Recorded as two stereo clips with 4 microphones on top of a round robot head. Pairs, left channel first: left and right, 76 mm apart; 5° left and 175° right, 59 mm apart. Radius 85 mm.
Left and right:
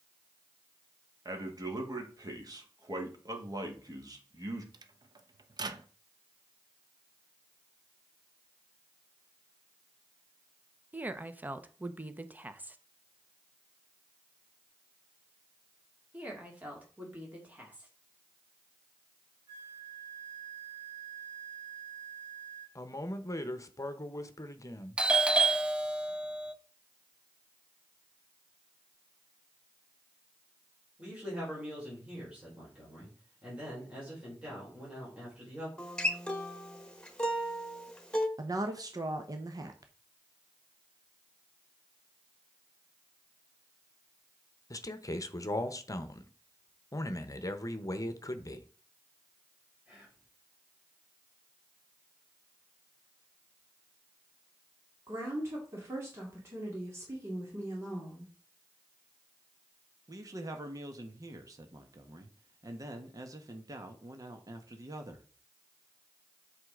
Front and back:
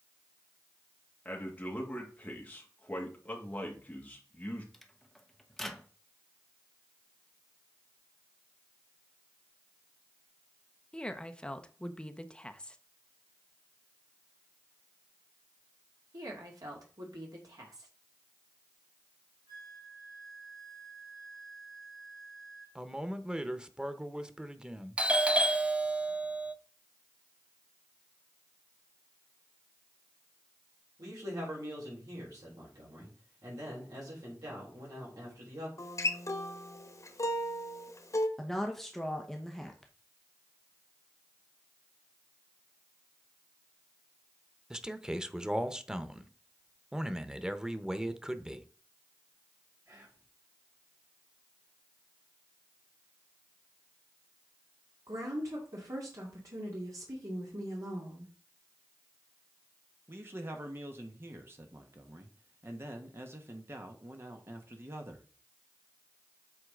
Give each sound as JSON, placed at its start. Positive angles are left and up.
{"t": 1.2, "sound": "a man speaking", "azimuth_deg": -60, "distance_m": 1.9}
{"t": 4.7, "sound": "a microwave", "azimuth_deg": -80, "distance_m": 0.8}
{"t": 10.9, "sound": "a woman speaking", "azimuth_deg": -50, "distance_m": 0.8}
{"t": 16.1, "sound": "a woman speaking", "azimuth_deg": -160, "distance_m": 2.5}
{"t": 19.5, "sound": "a flute", "azimuth_deg": -145, "distance_m": 3.0}
{"t": 22.8, "sound": "a man speaking", "azimuth_deg": 115, "distance_m": 0.9}
{"t": 25.0, "sound": "a doorbell", "azimuth_deg": -145, "distance_m": 0.7}
{"t": 31.0, "sound": "a man speaking", "azimuth_deg": -165, "distance_m": 4.0}
{"t": 35.8, "sound": "a guitar", "azimuth_deg": 15, "distance_m": 1.2}
{"t": 38.4, "sound": "a woman speaking", "azimuth_deg": -80, "distance_m": 0.9}
{"t": 44.7, "sound": "a man speaking", "azimuth_deg": 110, "distance_m": 0.9}
{"t": 49.9, "sound": "whispering", "azimuth_deg": -160, "distance_m": 4.5}
{"t": 55.1, "sound": "a woman speaking", "azimuth_deg": -145, "distance_m": 2.0}
{"t": 60.1, "sound": "a man speaking", "azimuth_deg": -130, "distance_m": 1.1}